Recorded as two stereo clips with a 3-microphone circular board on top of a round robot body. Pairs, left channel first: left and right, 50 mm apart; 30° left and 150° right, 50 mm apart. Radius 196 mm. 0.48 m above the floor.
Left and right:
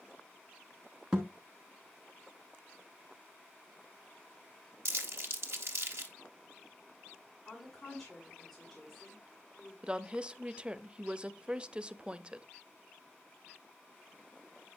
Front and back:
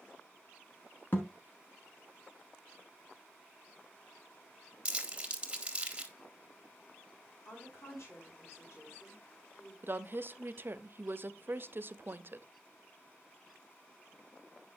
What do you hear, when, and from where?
1.1 s a thud: 15° right, 0.6 m
4.8 s crumpling: 85° right, 2.5 m
7.5 s a woman speaking: 10° left, 6 m
9.8 s a woman speaking: 150° right, 0.9 m